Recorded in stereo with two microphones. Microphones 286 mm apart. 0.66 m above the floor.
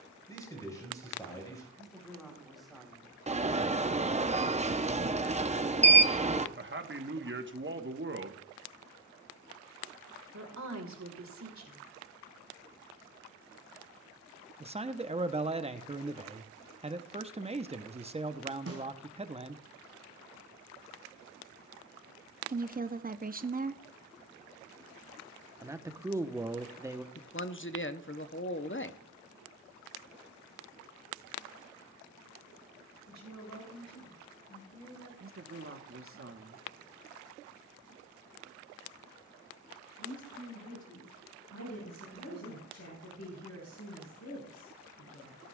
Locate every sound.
0.3 s a man speaking: 10° left (ahead or behind), 5 m
1.8 s a man speaking: centre (ahead or behind), 3.5 m
3.3 s an alarm: 20° right (ahead or behind), 0.6 m
6.6 s a man speaking: 40° right (ahead or behind), 1.0 m
10.3 s a woman speaking: 60° right (ahead or behind), 3 m
14.6 s a man speaking: 20° right (ahead or behind), 0.7 m
18.7 s a snare drum: 50° right (ahead or behind), 1.8 m
22.5 s a woman speaking: 30° right (ahead or behind), 0.5 m
25.6 s a man speaking: 10° right (ahead or behind), 0.8 m
27.1 s a man speaking: 40° left (ahead or behind), 0.6 m
33.1 s a woman speaking: 65° left (ahead or behind), 7.5 m
35.2 s a man speaking: 45° right (ahead or behind), 1.0 m
40.0 s a woman speaking: 75° left (ahead or behind), 5 m
41.5 s a woman speaking: 65° left (ahead or behind), 6 m